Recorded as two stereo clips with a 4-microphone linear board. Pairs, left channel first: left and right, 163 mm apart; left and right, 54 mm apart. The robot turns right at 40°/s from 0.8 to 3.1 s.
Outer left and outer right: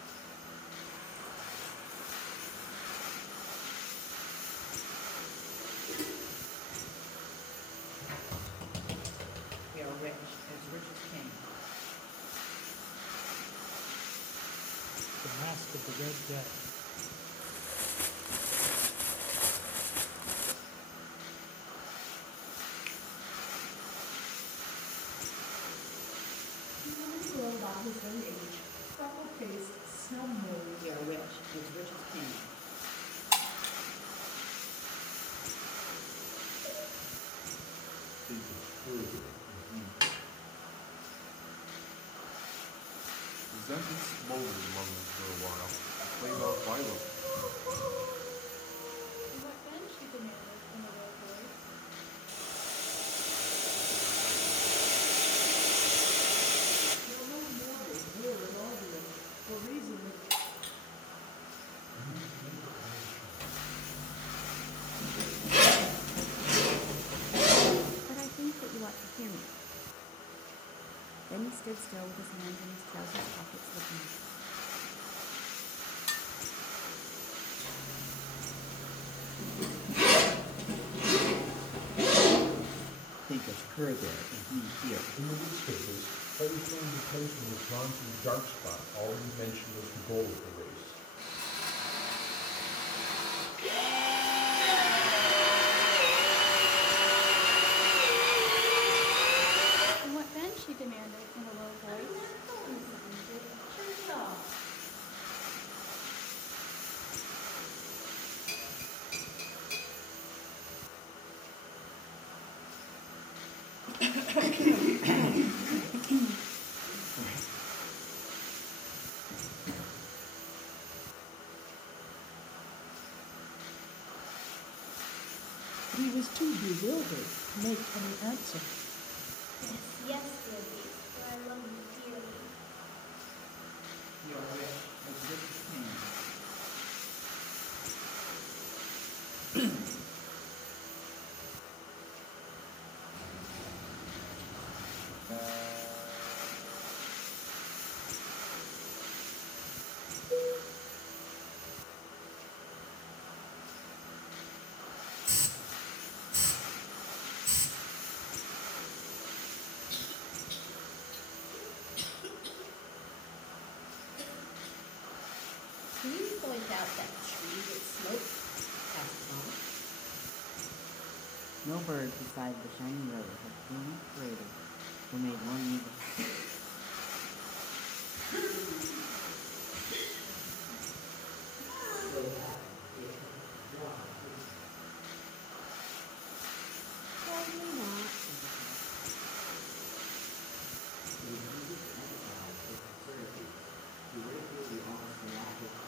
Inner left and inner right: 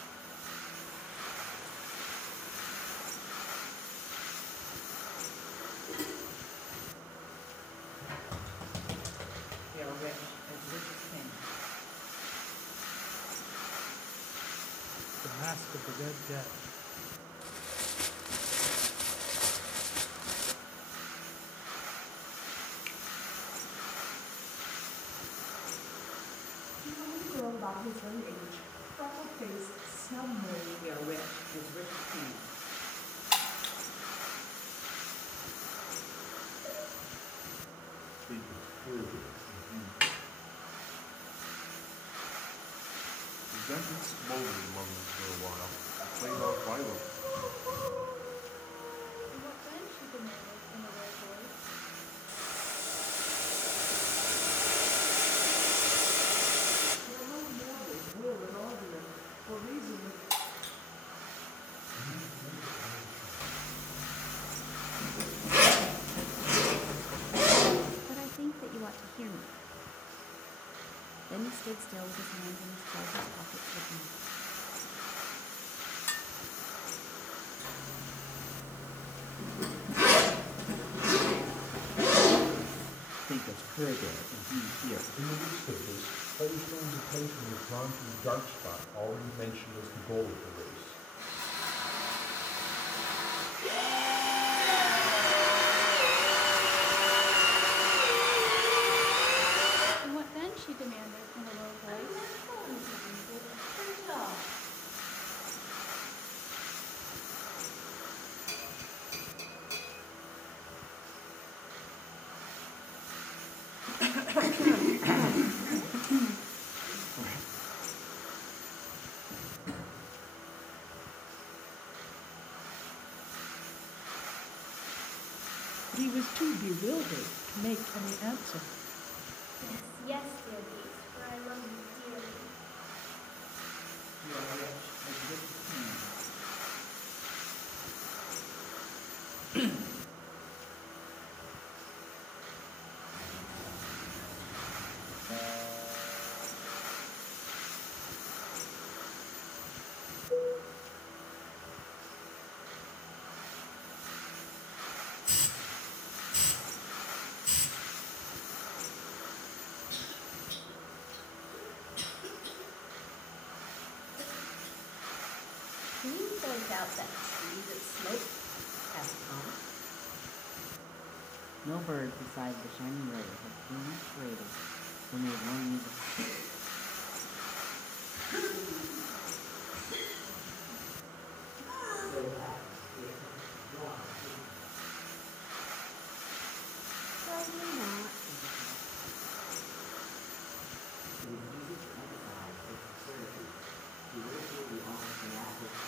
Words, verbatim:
They are rich, as rich as kings. The mask of the Red Death. About his very age, freckled face, snub nose, they are rich, as rich as kings. Resentment smoldered among them for a while, and played out violently. What then, she demanded in a low voice. For reason but I think that you ought to hear me. Then he stood still with his hands in his trousers pockets looking up. Think of her there and he here. In the newspapers, Featherstone's attention was drawn to the dark spot already mentioned as the goal of the race. And what then, she demanded in a low voice. He was too bewildered to make any answer. Yes, yes, dear Beast, for I love you dearly. You are rich, as rich as kings. Can you point out that tree that smoked past the bottom? No bird beside the shining river had plumes paraded or made one needle. Probably not. The music emphasized its absurdities. The originally honest and laughter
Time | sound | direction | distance
5.6 | dishes clattering | 70° right (ahead or behind) | 4 m
8.3 | a clap | 65° right (ahead or behind) | 3 m
9.7 | a woman speaking | 60° right (ahead or behind) | 3 m
15.2 | a man speaking | 40° right (ahead or behind) | 0.7 m
17.4 | tearing paper | 10° left (ahead or behind) | 0.5 m
22.9 | a finger snap | 5° left (ahead or behind) | 0.9 m
26.8 | a woman speaking | 55° right (ahead or behind) | 4 m
30.8 | a woman speaking | 35° left (ahead or behind) | 2 m
33.3 | breaking glass | 15° right (ahead or behind) | 1.5 m
36.6 | a cowbell | 80° right | 5.5 m
38.3 | a man speaking | 25° right (ahead or behind) | 1.5 m
40.0 | a snare drum | 25° right (ahead or behind) | 1.1 m
43.5 | a man speaking | 15° right (ahead or behind) | 1.1 m
46.0 | crying | 70° right (ahead or behind) | 4 m
49.3 | a woman speaking | 35° left (ahead or behind) | 1.2 m
52.3 | boiling | 40° right (ahead or behind) | 1.2 m
57.1 | a woman speaking | 75° right (ahead or behind) | 7 m
60.3 | breaking glass | 75° right (ahead or behind) | 2.5 m
62.0 | a man speaking | 65° right (ahead or behind) | 3.5 m
63.4 | a zipper | 45° right (ahead or behind) | 2 m
68.1 | a woman speaking | 15° left (ahead or behind) | 0.5 m
73.1 | a microwave | 45° left (ahead or behind) | 0.8 m
76.1 | dishes clattering | 40° left (ahead or behind) | 0.8 m
77.6 | a zipper | 85° right | 6 m
83.3 | a man speaking | centre (ahead or behind) | 0.8 m
85.2 | a man speaking | 20° left (ahead or behind) | 2 m
91.2 | sawing | 65° right (ahead or behind) | 4.5 m
93.6 | a drill | 75° right (ahead or behind) | 5 m
100.0 | a woman speaking | 5° left (ahead or behind) | 0.7 m
101.9 | a woman speaking | 35° right (ahead or behind) | 2.5 m
108.5 | a bell | 85° right | 2.5 m
113.9 | throat clearing | 50° right (ahead or behind) | 0.7 m
119.3 | a drawer | 70° right (ahead or behind) | 7 m
125.9 | a woman speaking | 25° left (ahead or behind) | 0.6 m
129.6 | a woman speaking | 45° right (ahead or behind) | 2.5 m
134.2 | a woman speaking | 65° right (ahead or behind) | 5.5 m
139.5 | throat clearing | 20° right (ahead or behind) | 0.8 m
143.1 | whispering | 60° right (ahead or behind) | 7.5 m
145.3 | a guitar | 25° right (ahead or behind) | 2 m
150.3 | a cowbell | 55° right (ahead or behind) | 4.5 m
155.2 | a hiss | 15° right (ahead or behind) | 1.6 m
159.9 | a cough | 65° right (ahead or behind) | 5.5 m
166.0 | a woman speaking | 45° left (ahead or behind) | 1.1 m
171.6 | a man speaking | 10° right (ahead or behind) | 0.5 m
176.0 | a gasp | 60° right (ahead or behind) | 2.5 m
181.9 | a man speaking | 85° right | 8.5 m
187.3 | a woman speaking | 30° right (ahead or behind) | 0.7 m
191.2 | a man speaking | 65° right (ahead or behind) | 5 m